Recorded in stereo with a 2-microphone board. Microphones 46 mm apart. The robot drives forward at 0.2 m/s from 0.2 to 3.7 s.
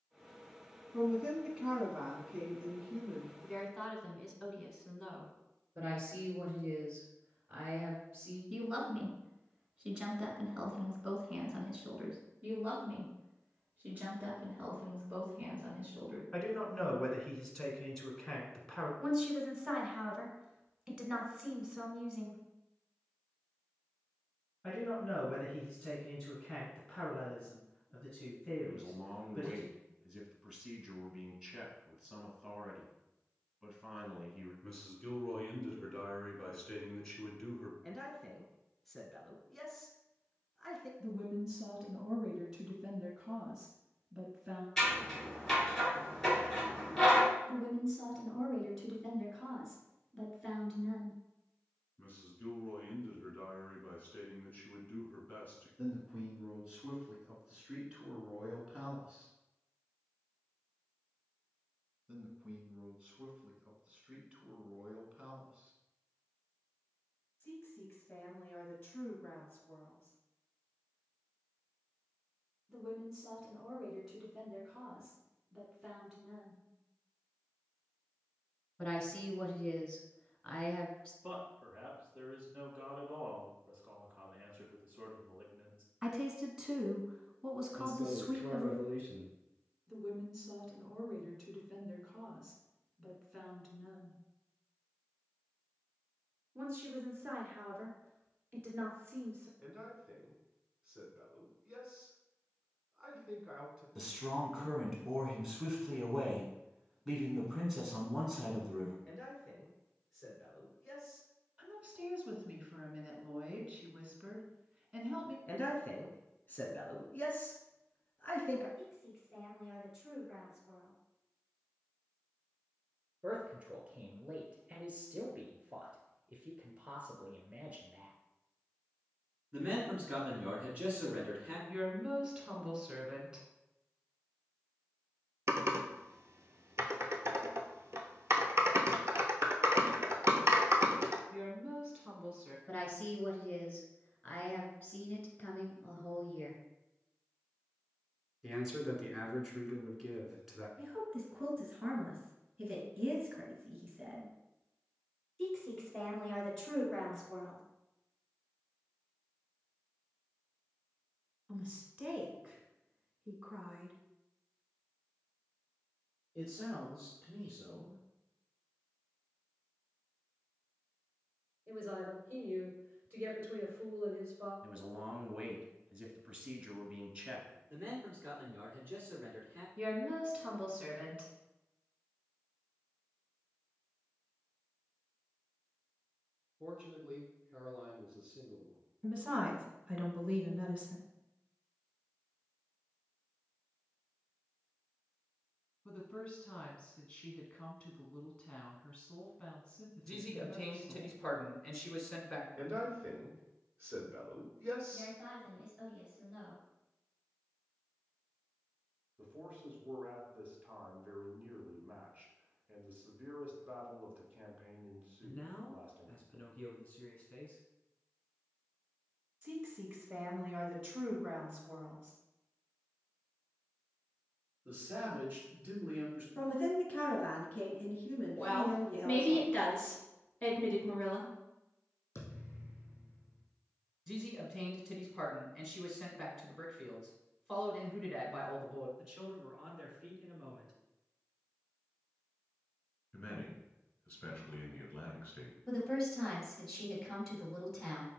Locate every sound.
0.9 s a woman speaking: 20° right (ahead or behind), 1.4 m; by 3.3 s 15° right (ahead or behind), 1.6 m
3.4 s a woman speaking: centre (ahead or behind), 1.0 m
5.8 s a woman speaking: 45° right (ahead or behind), 2 m
8.5 s a woman speaking: 25° right (ahead or behind), 1.3 m
12.4 s a woman speaking: 30° right (ahead or behind), 1.8 m
16.3 s a man speaking: 10° left (ahead or behind), 1.2 m
19.0 s a woman speaking: 20° right (ahead or behind), 1.0 m
24.6 s a man speaking: 10° left (ahead or behind), 1.7 m
28.6 s a man speaking: 15° right (ahead or behind), 1.2 m
34.6 s a man speaking: 5° left (ahead or behind), 1.4 m
37.8 s a man speaking: centre (ahead or behind), 1.1 m
41.0 s a woman speaking: 15° right (ahead or behind), 1.3 m
44.8 s scissors: 5° left (ahead or behind), 2 m
47.5 s a woman speaking: 5° left (ahead or behind), 1.8 m
52.0 s a man speaking: 30° left (ahead or behind), 2 m
55.8 s a man speaking: 15° right (ahead or behind), 1.5 m
62.1 s a man speaking: 25° right (ahead or behind), 1.2 m
67.4 s a woman speaking: 30° left (ahead or behind), 2 m
72.7 s a woman speaking: 5° right (ahead or behind), 1.2 m
78.8 s a woman speaking: 15° left (ahead or behind), 1.1 m
81.2 s a man speaking: 30° right (ahead or behind), 1.6 m
86.0 s a woman speaking: 15° right (ahead or behind), 1.1 m
87.8 s a man speaking: 45° right (ahead or behind), 2.0 m
89.9 s a woman speaking: 5° right (ahead or behind), 1.6 m
96.5 s a woman speaking: 50° right (ahead or behind), 1.8 m
99.6 s a man speaking: 15° right (ahead or behind), 1.2 m
104.0 s a man speaking: 5° right (ahead or behind), 1.1 m
109.0 s a man speaking: centre (ahead or behind), 2.5 m
111.6 s a woman speaking: 30° right (ahead or behind), 1.2 m
115.5 s a man speaking: 35° left (ahead or behind), 1.4 m
118.8 s a woman speaking: centre (ahead or behind), 2.5 m
123.2 s a man speaking: 25° right (ahead or behind), 1.5 m
129.5 s a man speaking: 25° right (ahead or behind), 1.5 m
131.7 s a woman speaking: 20° right (ahead or behind), 1.9 m
135.5 s typing on a keyboard: 75° right (ahead or behind), 0.6 m
141.3 s a woman speaking: 20° right (ahead or behind), 1.1 m
142.7 s a woman speaking: 25° left (ahead or behind), 1.6 m
148.4 s a man speaking: 5° right (ahead or behind), 1.4 m
150.8 s a woman speaking: 35° right (ahead or behind), 2 m
155.4 s a woman speaking: 10° left (ahead or behind), 2 m
161.5 s a woman speaking: 25° right (ahead or behind), 1.3 m
166.3 s a man speaking: 10° left (ahead or behind), 2.5 m
171.7 s a woman speaking: 45° right (ahead or behind), 2 m
174.6 s a man speaking: 25° right (ahead or behind), 1.2 m
177.7 s a man speaking: 45° right (ahead or behind), 1.9 m
179.8 s a woman speaking: 30° right (ahead or behind), 1.7 m
186.6 s a man speaking: 15° right (ahead or behind), 1.1 m
189.0 s a woman speaking: 30° right (ahead or behind), 1.1 m
195.8 s a woman speaking: 25° left (ahead or behind), 1.0 m
200.1 s a man speaking: 5° left (ahead or behind), 1.3 m
202.6 s a man speaking: 45° right (ahead or behind), 1.7 m
204.9 s a woman speaking: 15° right (ahead or behind), 2.0 m
209.2 s a man speaking: 35° right (ahead or behind), 1.6 m
215.2 s a man speaking: 25° left (ahead or behind), 1.6 m
219.4 s a woman speaking: 35° right (ahead or behind), 1.3 m
224.7 s a man speaking: 30° right (ahead or behind), 1.8 m
226.3 s a woman speaking: 30° left (ahead or behind), 1.8 m
228.4 s a woman speaking: 20° left (ahead or behind), 1.7 m
232.2 s a thud: 55° left (ahead or behind), 1.5 m
234.1 s a man speaking: 5° right (ahead or behind), 1.3 m
239.0 s a man speaking: 15° right (ahead or behind), 1.7 m
243.1 s a man speaking: 20° left (ahead or behind), 1.7 m
245.7 s a woman speaking: 5° left (ahead or behind), 2.5 m